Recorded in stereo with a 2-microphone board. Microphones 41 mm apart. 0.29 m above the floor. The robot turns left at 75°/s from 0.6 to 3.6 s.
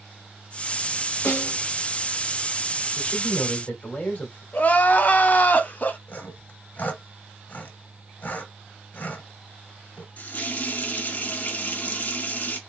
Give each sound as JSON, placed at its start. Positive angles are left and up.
{"t": 1.2, "sound": "a snare drum", "side_deg": 60, "distance_m": 1.6}
{"t": 3.0, "sound": "a man speaking", "azimuth_deg": 120, "distance_m": 1.4}
{"t": 4.5, "sound": "crying", "side_deg": 40, "distance_m": 0.6}
{"t": 6.1, "sound": "sawing", "side_deg": 40, "distance_m": 0.7}
{"t": 10.2, "sound": "a running tap", "side_deg": 40, "distance_m": 0.8}